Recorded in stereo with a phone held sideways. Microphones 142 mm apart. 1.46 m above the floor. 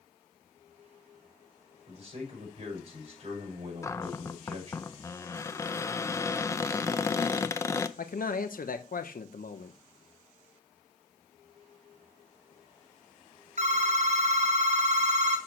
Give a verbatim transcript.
For the sake of appearances, Durham will make an objection. I cannot answer that question at the moment.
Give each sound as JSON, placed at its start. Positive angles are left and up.
{"t": 1.9, "sound": "a man speaking", "side_deg": -45, "distance_m": 6.0}
{"t": 3.8, "sound": "a cupboard door", "side_deg": 20, "distance_m": 0.5}
{"t": 8.0, "sound": "a man speaking", "side_deg": 75, "distance_m": 1.0}
{"t": 13.6, "sound": "a phone ringing", "side_deg": -50, "distance_m": 1.1}